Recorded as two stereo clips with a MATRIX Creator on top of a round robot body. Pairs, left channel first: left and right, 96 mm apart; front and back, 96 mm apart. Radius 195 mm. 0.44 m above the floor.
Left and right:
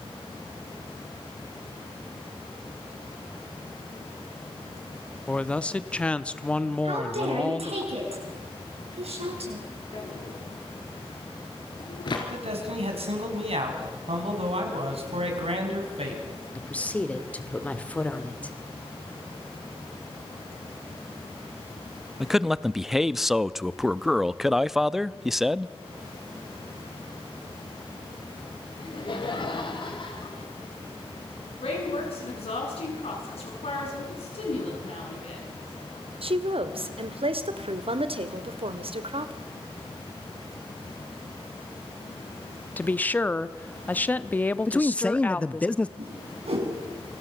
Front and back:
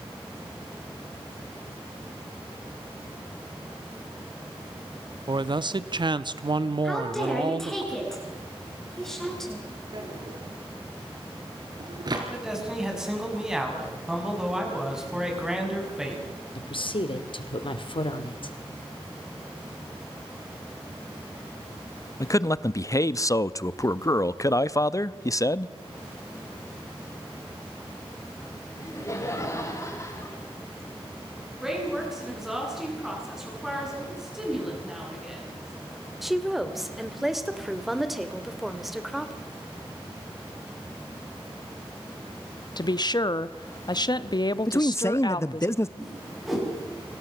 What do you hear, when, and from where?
5.3 s a man speaking: 165° left, 1.0 m
6.8 s a woman speaking: 85° right, 7 m
9.9 s a drawer: 135° left, 3.5 m
12.3 s a man speaking: 95° right, 6 m
16.6 s a woman speaking: 15° left, 2.5 m
22.2 s a man speaking: 5° right, 0.9 m
28.8 s laughter: 60° left, 4 m
31.6 s a woman speaking: 95° left, 9 m
36.2 s a woman speaking: 90° right, 2.5 m
42.8 s a woman speaking: 20° left, 1.0 m
44.7 s a man speaking: 25° left, 0.8 m
46.0 s a whoosh: 90° right, 7 m